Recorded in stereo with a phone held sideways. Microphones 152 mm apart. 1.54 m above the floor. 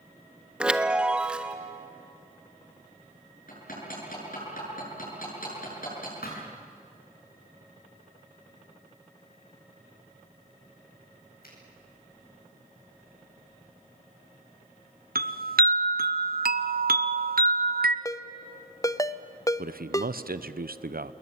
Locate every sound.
0.6 s a chime: 5° right (ahead or behind), 1.1 m
3.5 s hammering: 65° left (ahead or behind), 9.5 m
6.2 s a thud: 80° left, 8 m
11.4 s a finger snap: 85° left, 9.5 m
15.2 s a chime: 80° right, 0.8 m
18.1 s a ringtone: 20° left (ahead or behind), 0.6 m
19.6 s a man speaking: 75° right (ahead or behind), 0.8 m